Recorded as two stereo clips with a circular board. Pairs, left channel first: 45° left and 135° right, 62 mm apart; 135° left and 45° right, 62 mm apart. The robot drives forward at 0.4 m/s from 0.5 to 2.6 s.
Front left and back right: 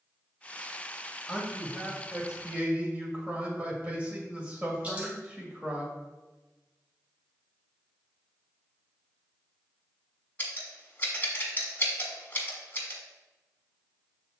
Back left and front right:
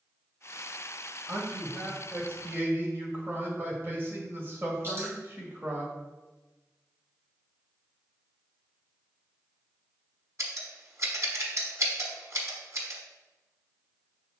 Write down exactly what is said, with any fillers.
I'm half expiating your crime by facing the suffering, she cried.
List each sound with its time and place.
1.3 s a man speaking: 55° right, 1.8 m; by 5.8 s 75° right, 1.6 m
4.8 s dripping: 75° right, 2 m
10.4 s scissors: 10° right, 1.3 m